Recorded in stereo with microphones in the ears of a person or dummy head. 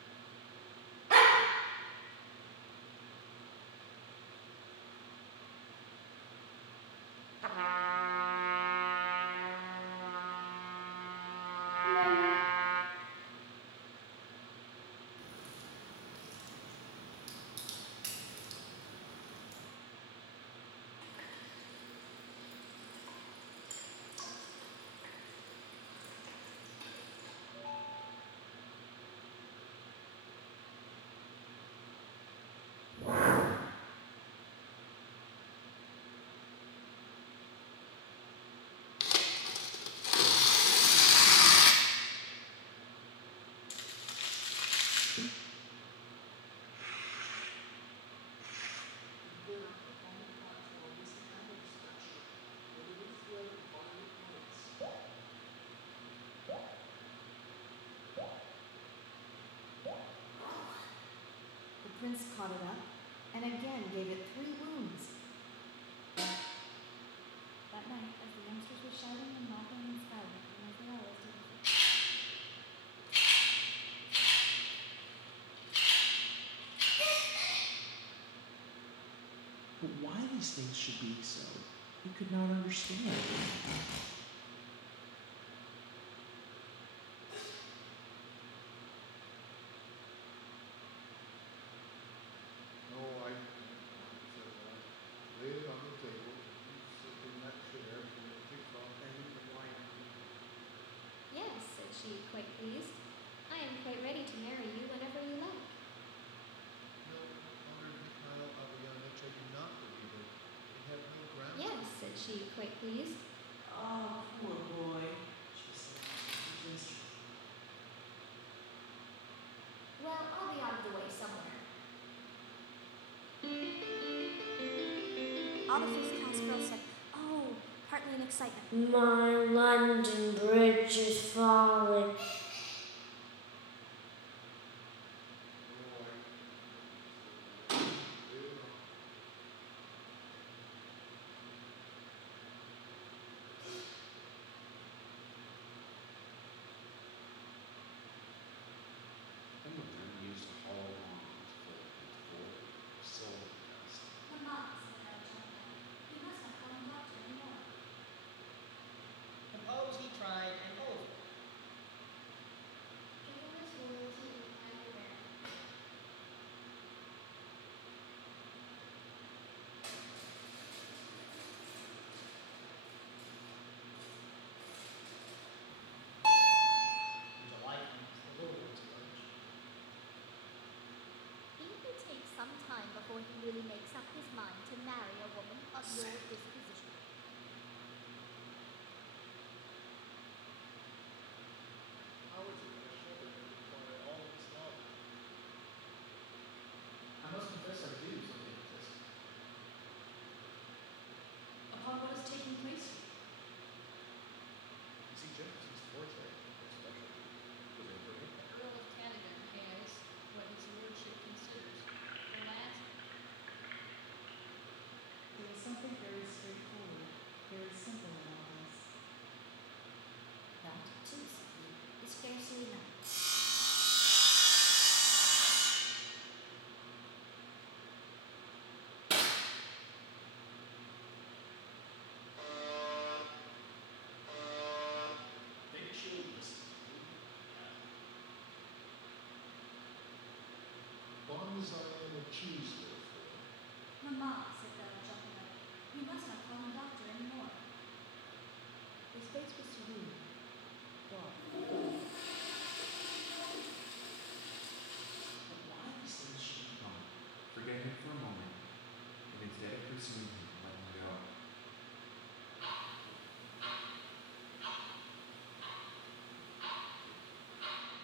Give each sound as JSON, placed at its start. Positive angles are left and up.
{"t": 1.1, "sound": "a dog barking", "side_deg": -40, "distance_m": 1.7}
{"t": 7.4, "sound": "a trumpet", "side_deg": -45, "distance_m": 0.6}
{"t": 11.8, "sound": "a child speaking", "side_deg": -35, "distance_m": 1.1}
{"t": 15.2, "sound": "a crack", "side_deg": -55, "distance_m": 1.5}
{"t": 21.0, "sound": "a running tap", "side_deg": -15, "distance_m": 1.5}
{"t": 27.5, "sound": "a ringtone", "side_deg": -20, "distance_m": 2.5}
{"t": 32.9, "sound": "a whoosh", "side_deg": -40, "distance_m": 0.6}
{"t": 39.0, "sound": "tearing paper", "side_deg": 80, "distance_m": 0.6}
{"t": 43.7, "sound": "crumpling", "side_deg": 30, "distance_m": 0.7}
{"t": 45.2, "sound": "a thud", "side_deg": 20, "distance_m": 1.6}
{"t": 46.6, "sound": "tearing paper", "side_deg": -15, "distance_m": 0.5}
{"t": 49.2, "sound": "a woman speaking", "side_deg": -50, "distance_m": 4.0}
{"t": 54.8, "sound": "dripping", "side_deg": -10, "distance_m": 1.4}
{"t": 60.3, "sound": "a zipper", "side_deg": 30, "distance_m": 2.0}
{"t": 61.8, "sound": "a woman speaking", "side_deg": 20, "distance_m": 1.1}
{"t": 66.2, "sound": "a snare drum", "side_deg": -30, "distance_m": 4.0}
{"t": 67.7, "sound": "a woman speaking", "side_deg": 25, "distance_m": 1.1}
{"t": 71.6, "sound": "a camera shutter", "side_deg": 65, "distance_m": 1.9}
{"t": 77.0, "sound": "a gasp", "side_deg": 10, "distance_m": 2.0}
{"t": 79.8, "sound": "a man speaking", "side_deg": -65, "distance_m": 0.5}
{"t": 82.8, "sound": "tape being pulled", "side_deg": 40, "distance_m": 1.0}
{"t": 87.3, "sound": "a sneeze", "side_deg": 55, "distance_m": 1.9}
{"t": 92.9, "sound": "a man speaking", "side_deg": 15, "distance_m": 1.3}
{"t": 99.0, "sound": "a man speaking", "side_deg": -15, "distance_m": 1.9}
{"t": 101.3, "sound": "a woman speaking", "side_deg": 40, "distance_m": 0.8}
{"t": 107.0, "sound": "a man speaking", "side_deg": -75, "distance_m": 1.0}
{"t": 111.5, "sound": "a woman speaking", "side_deg": -30, "distance_m": 0.9}
{"t": 113.6, "sound": "a woman speaking", "side_deg": 40, "distance_m": 3.5}
{"t": 116.0, "sound": "a pop", "side_deg": 0, "distance_m": 1.8}
{"t": 120.0, "sound": "a woman speaking", "side_deg": 25, "distance_m": 1.8}
{"t": 123.4, "sound": "a piano", "side_deg": -20, "distance_m": 0.7}
{"t": 125.7, "sound": "a woman speaking", "side_deg": -60, "distance_m": 0.6}
{"t": 128.7, "sound": "singing", "side_deg": -35, "distance_m": 0.8}
{"t": 132.2, "sound": "a gasp", "side_deg": 5, "distance_m": 2.0}
{"t": 135.6, "sound": "a man speaking", "side_deg": -45, "distance_m": 3.5}
{"t": 137.7, "sound": "a gunshot", "side_deg": -60, "distance_m": 0.9}
{"t": 143.6, "sound": "a sneeze", "side_deg": 30, "distance_m": 3.5}
{"t": 149.6, "sound": "a man speaking", "side_deg": 45, "distance_m": 1.2}
{"t": 154.3, "sound": "a woman speaking", "side_deg": 15, "distance_m": 4.0}
{"t": 159.5, "sound": "a man speaking", "side_deg": -65, "distance_m": 1.2}
{"t": 163.2, "sound": "a woman speaking", "side_deg": -35, "distance_m": 3.5}
{"t": 165.4, "sound": "a drawer", "side_deg": 10, "distance_m": 2.0}
{"t": 169.8, "sound": "keys jangling", "side_deg": -40, "distance_m": 2.5}
{"t": 175.7, "sound": "a bell", "side_deg": -20, "distance_m": 2.5}
{"t": 177.4, "sound": "a man speaking", "side_deg": 55, "distance_m": 2.0}
{"t": 181.6, "sound": "a woman speaking", "side_deg": -20, "distance_m": 0.5}
{"t": 185.8, "sound": "whispering", "side_deg": -55, "distance_m": 0.8}
{"t": 192.3, "sound": "a man speaking", "side_deg": -30, "distance_m": 1.3}
{"t": 197.2, "sound": "a man speaking", "side_deg": 20, "distance_m": 3.5}
{"t": 201.7, "sound": "a woman speaking", "side_deg": 55, "distance_m": 1.8}
{"t": 205.1, "sound": "a man speaking", "side_deg": -15, "distance_m": 1.2}
{"t": 208.4, "sound": "a woman speaking", "side_deg": -65, "distance_m": 1.3}
{"t": 211.8, "sound": "keys jangling", "side_deg": -15, "distance_m": 0.9}
{"t": 215.4, "sound": "a woman speaking", "side_deg": 30, "distance_m": 1.0}
{"t": 220.6, "sound": "a woman speaking", "side_deg": 20, "distance_m": 1.1}
{"t": 223.0, "sound": "sawing", "side_deg": -20, "distance_m": 2.5}
{"t": 229.1, "sound": "crushing", "side_deg": -35, "distance_m": 1.2}
{"t": 232.4, "sound": "a buzzer", "side_deg": -5, "distance_m": 3.0}
{"t": 235.7, "sound": "a man speaking", "side_deg": 25, "distance_m": 2.5}
{"t": 241.3, "sound": "a man speaking", "side_deg": -30, "distance_m": 1.9}
{"t": 244.0, "sound": "a woman speaking", "side_deg": 15, "distance_m": 2.5}
{"t": 249.1, "sound": "a woman speaking", "side_deg": -20, "distance_m": 1.2}
{"t": 251.4, "sound": "a toilet flushing", "side_deg": 50, "distance_m": 0.6}
{"t": 255.5, "sound": "a man speaking", "side_deg": -5, "distance_m": 3.5}
{"t": 256.8, "sound": "a man speaking", "side_deg": 60, "distance_m": 0.9}
{"t": 262.6, "sound": "ticking", "side_deg": -45, "distance_m": 3.5}